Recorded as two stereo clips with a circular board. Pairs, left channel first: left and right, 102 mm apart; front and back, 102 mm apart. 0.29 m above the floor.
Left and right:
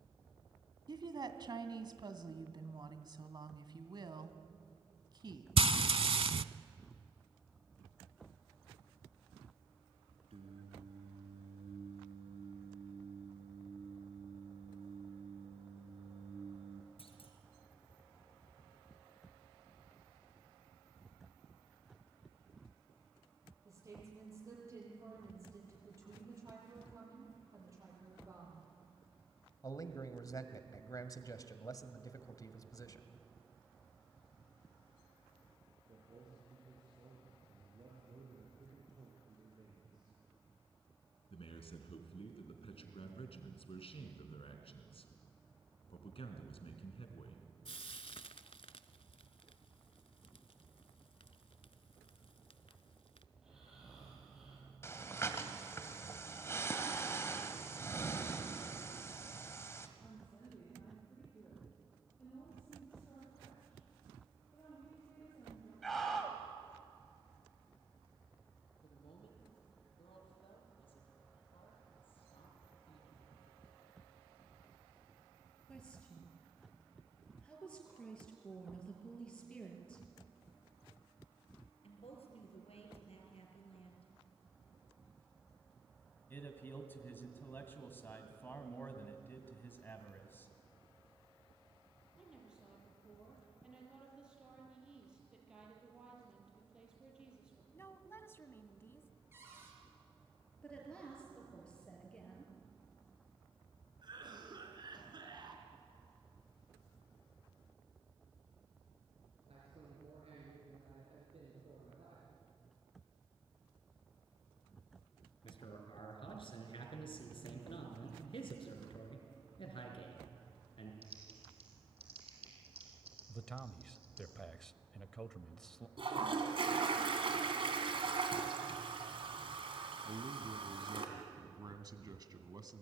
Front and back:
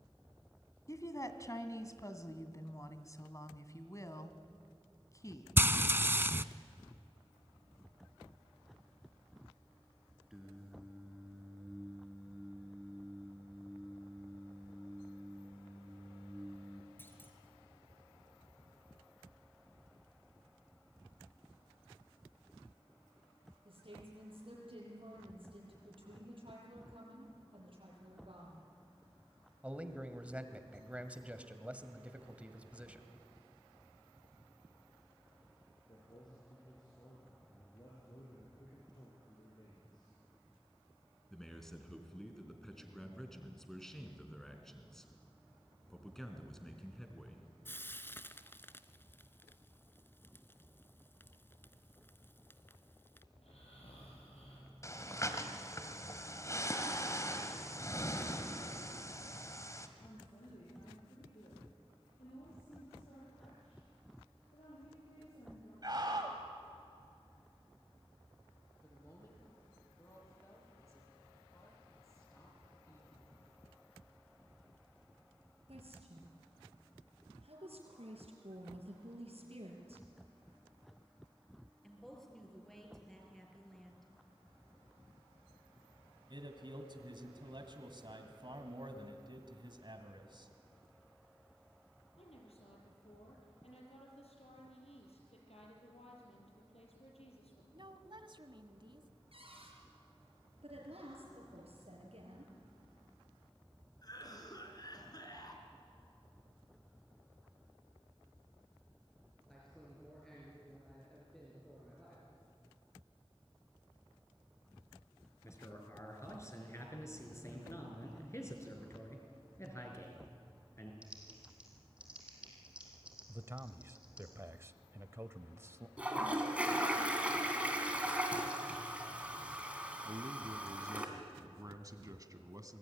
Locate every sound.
0.9 s a woman speaking: 55° right, 1.9 m
5.6 s frying: 115° right, 0.7 m
10.3 s singing: 95° right, 3 m
17.0 s a clunk: 70° left, 2.5 m
23.6 s a woman speaking: 150° right, 9.5 m
29.6 s a man speaking: 110° left, 1.8 m
35.9 s a man speaking: 45° right, 5 m
41.3 s a man speaking: 85° left, 3.5 m
47.6 s frying: 70° left, 0.8 m
53.4 s snoring: 5° right, 9 m
54.8 s breathing: 40° left, 1.8 m
60.0 s a woman speaking: 10° left, 8 m
65.8 s a scream: 175° left, 2.0 m
68.8 s a woman speaking: 60° left, 9.5 m
75.7 s a woman speaking: 170° left, 6 m
81.8 s a woman speaking: 85° left, 6 m
86.3 s a man speaking: 155° left, 2.5 m
92.2 s a woman speaking: 10° right, 6 m
97.7 s a woman speaking: 155° left, 1.7 m
99.3 s a cupboard door: 155° right, 6 m
100.6 s a woman speaking: 170° left, 5.5 m
104.0 s a cough: 50° right, 4.5 m
109.5 s a man speaking: 85° right, 5.5 m
115.4 s a man speaking: 60° left, 5 m
121.0 s typing on a keyboard: 100° right, 3.5 m
123.3 s a man speaking: 165° left, 1.0 m
126.0 s a toilet flushing: 105° right, 3 m
130.1 s a man speaking: 130° right, 1.7 m